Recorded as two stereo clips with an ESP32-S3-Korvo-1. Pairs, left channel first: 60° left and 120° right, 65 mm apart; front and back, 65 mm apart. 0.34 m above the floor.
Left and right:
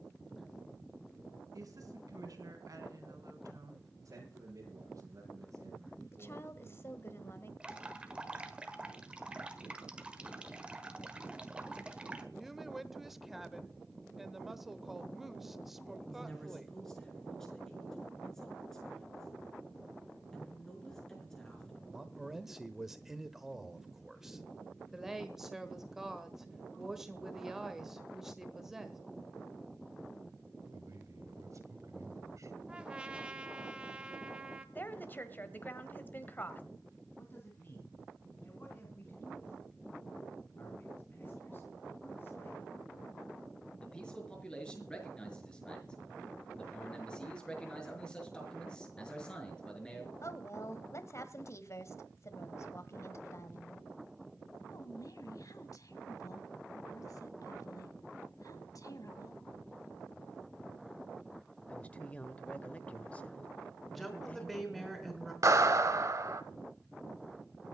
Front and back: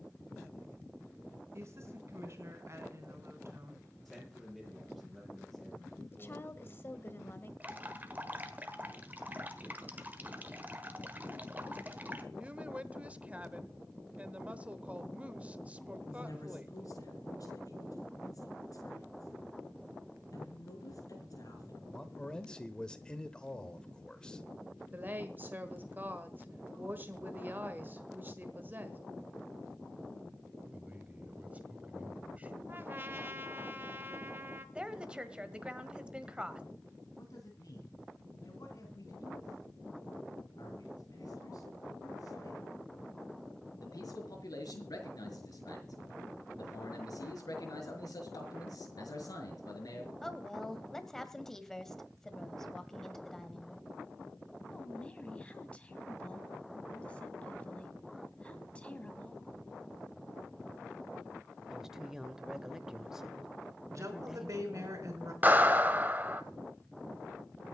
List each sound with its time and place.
1.5 s a woman speaking: 140° right, 3 m
4.0 s a man speaking: 85° right, 6.5 m
6.1 s a woman speaking: 35° left, 1.6 m
7.6 s dripping: 175° right, 1.4 m
12.3 s a woman speaking: 155° left, 0.9 m
16.0 s a woman speaking: 25° right, 6 m
21.9 s a man speaking: 45° right, 1.1 m
24.9 s a woman speaking: 160° left, 1.4 m
30.7 s a man speaking: 120° right, 1.8 m
32.7 s a trumpet: 175° left, 1.1 m
34.8 s a woman speaking: 110° left, 1.5 m
37.1 s a man speaking: 5° left, 3.5 m
43.8 s a man speaking: 15° right, 5 m
50.2 s a woman speaking: 80° left, 1.4 m
54.7 s a woman speaking: 70° left, 2 m
61.7 s a man speaking: 105° left, 1.0 m
63.9 s a woman speaking: 145° left, 5 m
65.4 s a clap: 125° right, 1.2 m